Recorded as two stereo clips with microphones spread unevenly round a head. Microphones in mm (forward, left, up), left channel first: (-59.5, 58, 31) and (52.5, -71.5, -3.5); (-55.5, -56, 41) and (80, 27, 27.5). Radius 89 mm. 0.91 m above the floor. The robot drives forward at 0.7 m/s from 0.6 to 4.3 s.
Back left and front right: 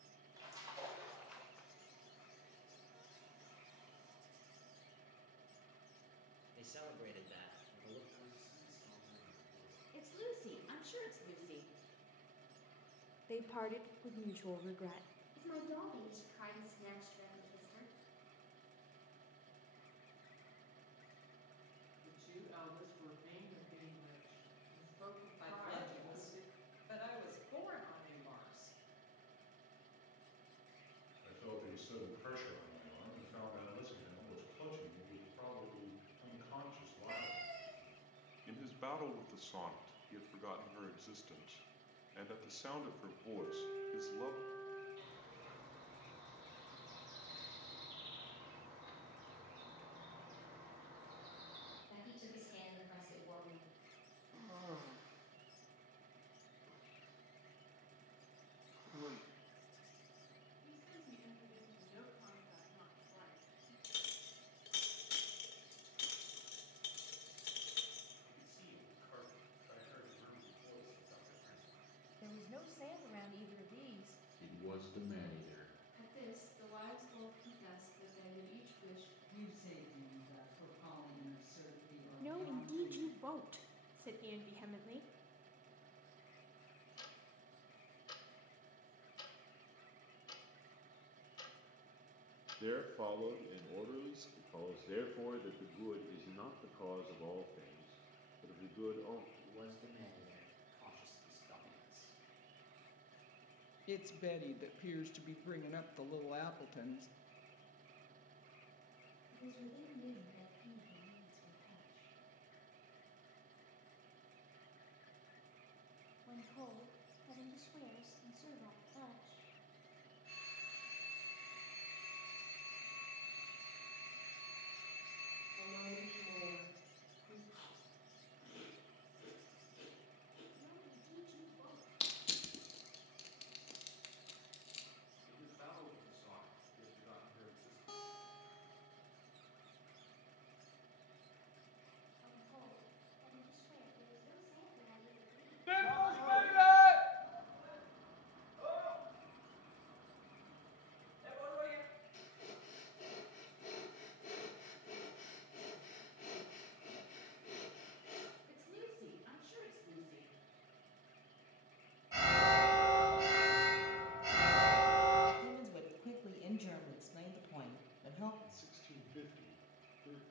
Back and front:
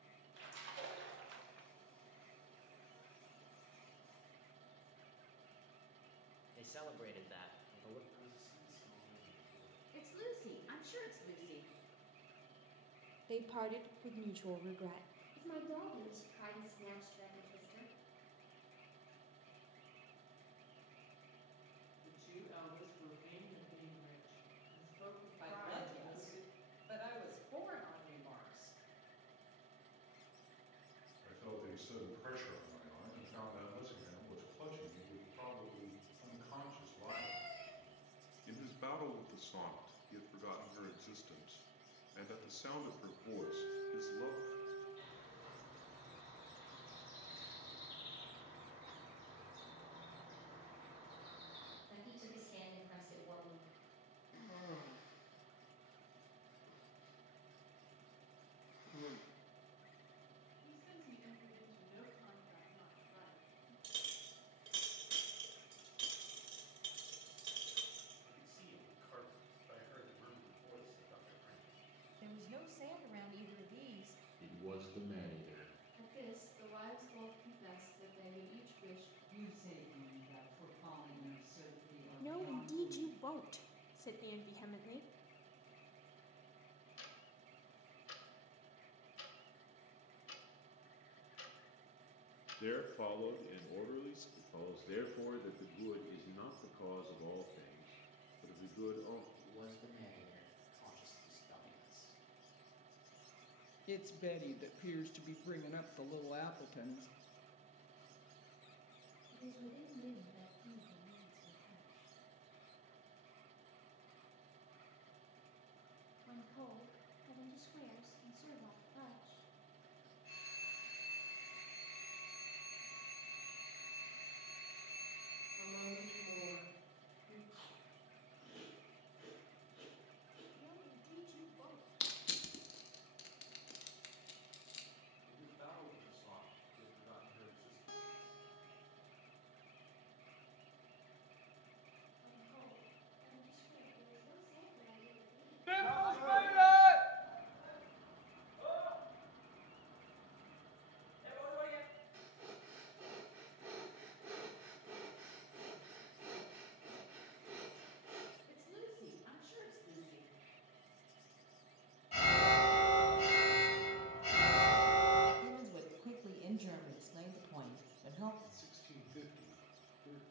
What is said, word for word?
They celebrated that with a little. It's Lucy. I'm sure it's Lucy. They parted with mutual regret. It's my doggy, she cried and snatched back and kissed her. The two eldest were vain of being rich and spoke with pride. I love you, Lucy, but I was born on a Mars. I felt a sudden pressure on my arm and found that Elizabeth was clutching me with probably unconscious violence. In his battle with the sonnet, he had forgotten her existence, and at the sound of her voice, his love... Becky took his hand and pressed it warmly. Oh. Oh. He says he entered into no contract not to write. I could see him in the carpet, but I heard the murmuring voice of Doctor Frank. There was no sand around either of these. It was the maneater. At this, the wives both confessed that they would each wish... You saved me, Beth, for calling an absurdity or No, indeed you won't, said Anne vehemently. There followed an orderly because therefore that the good is not the cause of all things, but of the good only. It was the maneater, cautiously stopping us. It's Betty that appears to be bringing up the little Appletons. It is within you that he who leads will perish. When cold, having to swears and serve off the touch. Alone more. No, indeed you won't. In his battle with the sonnet, he had forgotten her existence. When cold, having to swear, there was no sand around either of these. ¡Demonstrate! ¡Oh! ¡Eh, voy, voy, eh! It's Lucy. I'm sure it's Lucy. Clemens would quickly in German explain the point and help. In sixteen fifty,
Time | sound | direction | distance
0.4 | a splash | 25° left | 1.2 m
6.5 | a man speaking | 70° right | 1.1 m
8.1 | a man speaking | 160° left | 3 m
9.9 | a woman speaking | 170° right | 1.4 m
13.3 | a woman speaking | 45° left | 0.5 m
15.4 | a woman speaking | 145° left | 2 m
22.0 | a woman speaking | 100° right | 2 m
25.4 | a woman speaking | 110° left | 2 m
31.2 | a man speaking | 120° left | 4 m
36.8 | a cat meowing | 100° right | 1.5 m
38.5 | a man speaking | 135° right | 0.9 m
43.3 | a flute | 105° left | 3 m
45.0 | a bird | 120° right | 3.5 m
51.9 | a woman speaking | 120° left | 2.5 m
54.3 | a cough | 115° right | 0.6 m
60.6 | a woman speaking | 175° left | 2.5 m
63.8 | a clink | 95° left | 0.8 m
68.2 | a man speaking | 125° left | 4 m
72.2 | a woman speaking | 45° left | 0.7 m
74.4 | a man speaking | 115° left | 0.8 m
76.0 | a woman speaking | 105° left | 3.5 m
79.3 | a woman speaking | 105° left | 4 m
82.2 | a woman speaking | 90° right | 0.6 m
87.0 | ticking | 165° right | 0.7 m
92.6 | a man speaking | 110° right | 0.7 m
94.4 | a man speaking | 145° right | 0.6 m
99.3 | a man speaking | 120° right | 2 m
103.9 | a woman speaking | straight behind | 0.5 m
109.3 | a woman speaking | 120° left | 3 m
116.3 | a woman speaking | 155° right | 1.7 m
120.2 | a phone ringing | 110° right | 2.5 m
125.6 | a woman speaking | 170° right | 2.5 m
127.5 | chewing | 120° left | 3 m
130.6 | a woman speaking | 75° right | 1.7 m
132.0 | crushing | 175° right | 0.6 m
135.3 | a man speaking | 150° left | 4 m
137.9 | a guitar | 165° right | 1.1 m
142.2 | a woman speaking | 130° right | 3.5 m
144.0 | a woman speaking | 145° left | 4 m
145.7 | a shout | 115° left | 0.9 m
147.2 | a shout | 120° right | 4.5 m
152.1 | breathing | 110° left | 0.7 m
158.5 | a woman speaking | 90° right | 2.0 m
162.1 | an alarm | 105° right | 2 m
165.4 | a woman speaking | 70° left | 1.0 m
168.4 | a man speaking | 170° right | 2 m